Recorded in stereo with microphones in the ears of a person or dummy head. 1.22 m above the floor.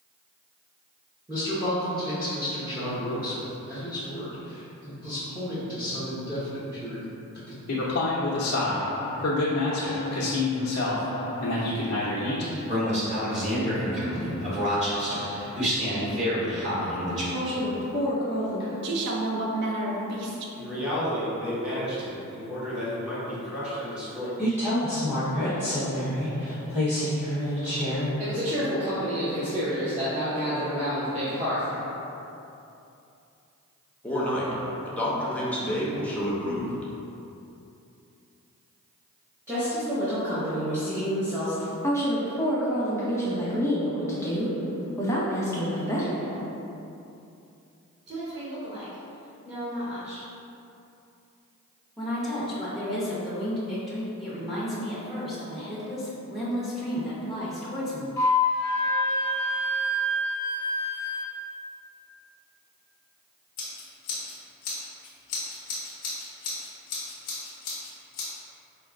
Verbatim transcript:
Mister Bonham takes Mister John Roseman at his word and postpone it to some indefinite period. He replied with a sigh, "her good master, Cassim himself, and that he could neither eat." Rome was Alexander and Company of Rochester, who stand very high in the church. Oh, you poor girl, you shall know what manner of beast. In reality, they banished him in order that he might be crushed and destroyed. "You tell us, Margaret," said Mary, placing her in a chair. "It was a cheerful company of conspirators that now gathered around the big hearth." "Or night, but Doctor thinks day will show it proved." Just as the little company were seating themselves, how should a poor crawling creature like me know what to do? Without master knew better. Two and three look alike. No, not much. When I touch what there is of the winged victory, it reminds me at first of the headless, limbless dream that flies towards me.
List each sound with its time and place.
1.3 s a man speaking: 15° right (ahead or behind), 0.7 m
7.7 s a man speaking: 60° left (ahead or behind), 0.5 m
12.7 s a man speaking: 40° right (ahead or behind), 1.5 m
17.3 s a woman speaking: 25° right (ahead or behind), 1.5 m
18.8 s a woman speaking: 60° right (ahead or behind), 0.7 m
20.6 s a man speaking: 5° right (ahead or behind), 1.0 m
24.4 s a woman speaking: 10° right (ahead or behind), 1.0 m
28.2 s a man speaking: 35° right (ahead or behind), 0.7 m
34.0 s a man speaking: 10° left (ahead or behind), 0.6 m
39.5 s a woman speaking: 15° right (ahead or behind), 0.9 m
41.8 s a woman speaking: 15° left (ahead or behind), 0.7 m
48.1 s a woman speaking: 20° right (ahead or behind), 1.5 m
52.0 s a woman speaking: centre (ahead or behind), 0.6 m
58.2 s a flute: 15° left (ahead or behind), 0.8 m
63.6 s scissors: 45° left (ahead or behind), 0.6 m